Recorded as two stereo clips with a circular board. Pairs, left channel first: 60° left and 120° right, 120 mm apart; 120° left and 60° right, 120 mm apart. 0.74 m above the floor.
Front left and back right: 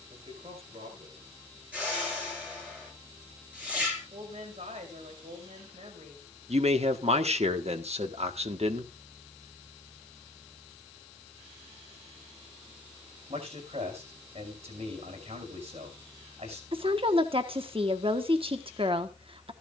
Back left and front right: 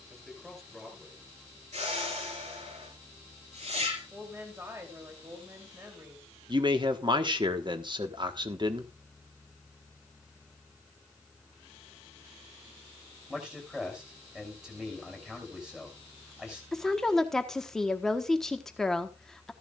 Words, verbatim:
Like they crossed Broadway. Old man's eyes are like old man's memories. You may have my share then, said Oxenden. Much depressed, and to me unaccountably so, I... Sandra looked up to see a rosy-cheeked girl,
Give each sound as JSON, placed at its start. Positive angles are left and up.
{"t": 0.1, "sound": "a man speaking", "azimuth_deg": -150, "distance_m": 7.0}
{"t": 1.7, "sound": "a whoosh", "azimuth_deg": -40, "distance_m": 9.0}
{"t": 4.1, "sound": "a woman speaking", "azimuth_deg": -130, "distance_m": 3.5}
{"t": 6.5, "sound": "a man speaking", "azimuth_deg": -105, "distance_m": 1.4}
{"t": 13.3, "sound": "a man speaking", "azimuth_deg": -145, "distance_m": 6.0}
{"t": 16.7, "sound": "a woman speaking", "azimuth_deg": -155, "distance_m": 1.3}